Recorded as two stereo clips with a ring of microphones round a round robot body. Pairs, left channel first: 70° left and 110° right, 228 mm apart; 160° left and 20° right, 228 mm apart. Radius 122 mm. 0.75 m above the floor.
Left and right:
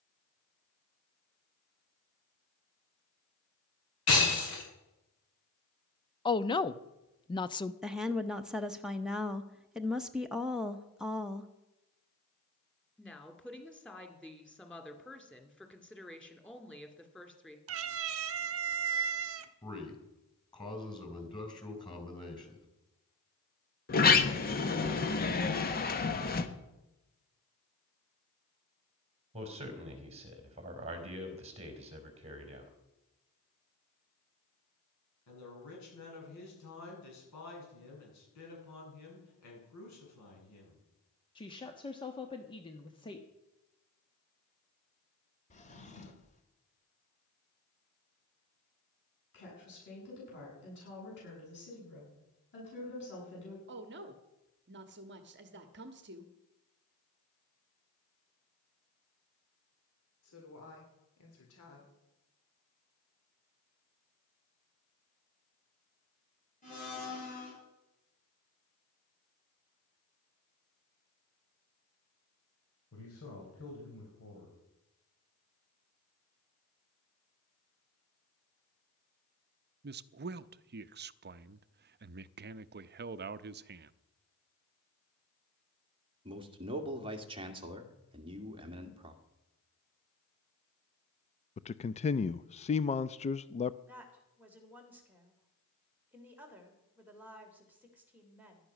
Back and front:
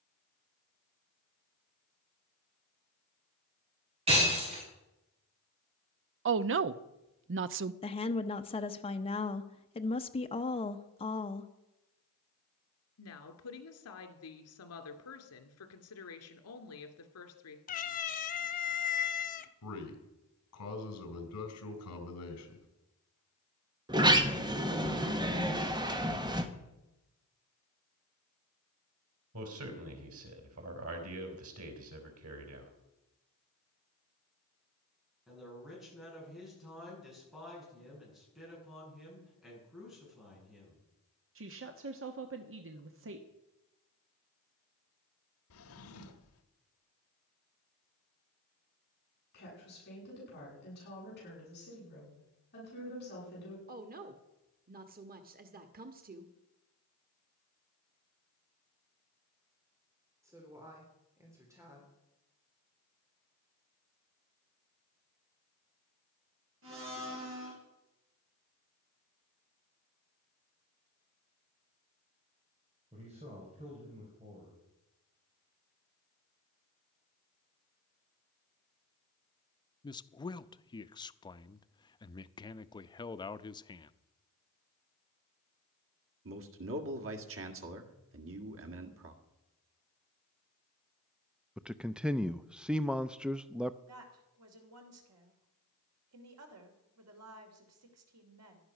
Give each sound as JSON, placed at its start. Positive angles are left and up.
{"t": 4.1, "sound": "breaking glass", "azimuth_deg": 45, "distance_m": 4.0}
{"t": 6.2, "sound": "a woman speaking", "azimuth_deg": 0, "distance_m": 0.7}
{"t": 7.8, "sound": "a woman speaking", "azimuth_deg": 165, "distance_m": 0.8}
{"t": 13.0, "sound": "a woman speaking", "azimuth_deg": 155, "distance_m": 2.5}
{"t": 17.7, "sound": "a cat meowing", "azimuth_deg": -145, "distance_m": 0.8}
{"t": 19.6, "sound": "a man speaking", "azimuth_deg": 140, "distance_m": 3.5}
{"t": 23.9, "sound": "a sliding door", "azimuth_deg": 40, "distance_m": 1.4}
{"t": 29.3, "sound": "a man speaking", "azimuth_deg": -50, "distance_m": 3.5}
{"t": 35.3, "sound": "a man speaking", "azimuth_deg": 65, "distance_m": 7.5}
{"t": 41.4, "sound": "a woman speaking", "azimuth_deg": 0, "distance_m": 1.2}
{"t": 45.5, "sound": "a drawer", "azimuth_deg": 130, "distance_m": 1.6}
{"t": 49.3, "sound": "a woman speaking", "azimuth_deg": 110, "distance_m": 9.5}
{"t": 53.7, "sound": "a woman speaking", "azimuth_deg": -75, "distance_m": 1.2}
{"t": 60.2, "sound": "a woman speaking", "azimuth_deg": 55, "distance_m": 3.0}
{"t": 66.6, "sound": "a blender", "azimuth_deg": 10, "distance_m": 6.5}
{"t": 72.9, "sound": "a man speaking", "azimuth_deg": 40, "distance_m": 4.0}
{"t": 79.8, "sound": "a man speaking", "azimuth_deg": -135, "distance_m": 0.6}
{"t": 86.2, "sound": "a man speaking", "azimuth_deg": -45, "distance_m": 2.0}
{"t": 91.6, "sound": "a man speaking", "azimuth_deg": 60, "distance_m": 0.5}
{"t": 93.9, "sound": "a woman speaking", "azimuth_deg": -30, "distance_m": 3.0}